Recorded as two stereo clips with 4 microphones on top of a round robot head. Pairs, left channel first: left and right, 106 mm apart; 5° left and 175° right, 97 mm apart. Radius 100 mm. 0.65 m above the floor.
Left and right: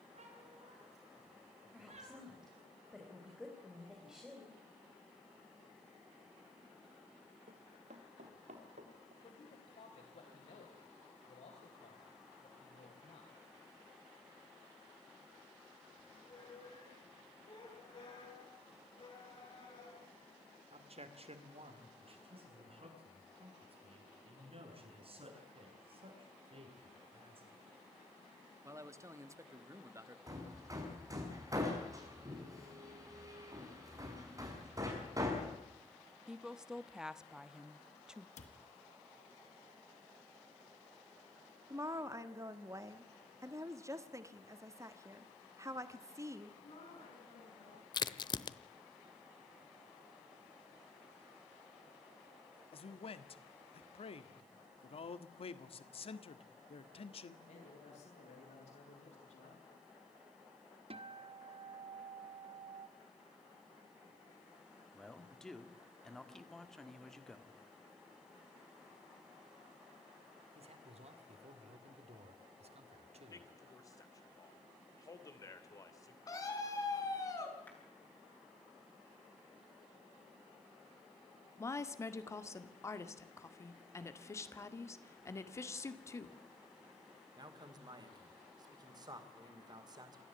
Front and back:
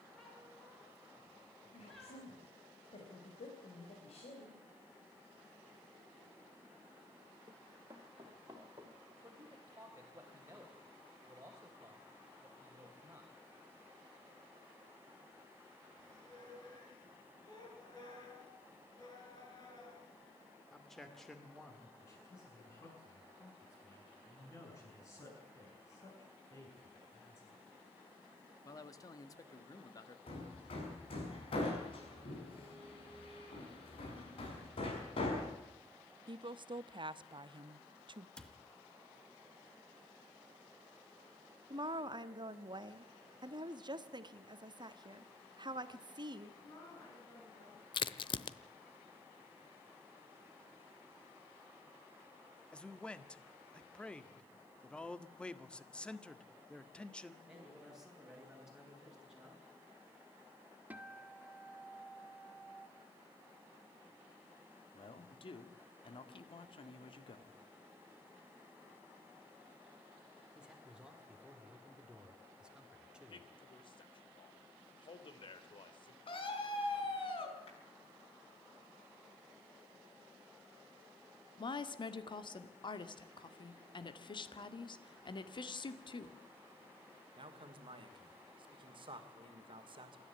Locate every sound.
0.1 s a cat meowing: 85° right, 5 m
1.7 s a woman speaking: 5° right, 4.5 m
7.5 s running footsteps: 100° right, 4.5 m; by 9.1 s 110° right, 5.5 m
9.2 s a man speaking: 120° left, 3.5 m
16.0 s a squeak: 50° left, 8.5 m
20.7 s a man speaking: 85° right, 3 m
22.0 s a man speaking: 60° right, 7.5 m
28.6 s a man speaking: 35° right, 1.8 m
30.3 s hammering: 30° right, 6.5 m
36.3 s a woman speaking: 170° right, 0.8 m
38.4 s a cupboard door: 85° left, 3 m
41.7 s a woman speaking: 145° right, 1.5 m
46.6 s a woman speaking: 55° left, 7.5 m
47.9 s a crack: 40° left, 0.9 m
52.7 s a man speaking: 85° left, 1.7 m
57.5 s a man speaking: 100° left, 9 m
60.9 s a guitar: 105° right, 1.3 m
64.9 s a man speaking: 5° left, 2 m
70.5 s a man speaking: 95° right, 2.5 m
73.3 s a man speaking: 35° left, 3 m
76.3 s a scream: 35° left, 7 m
77.7 s a clap: 15° left, 10 m
81.6 s a woman speaking: 30° left, 2 m
87.4 s a man speaking: 140° right, 2.5 m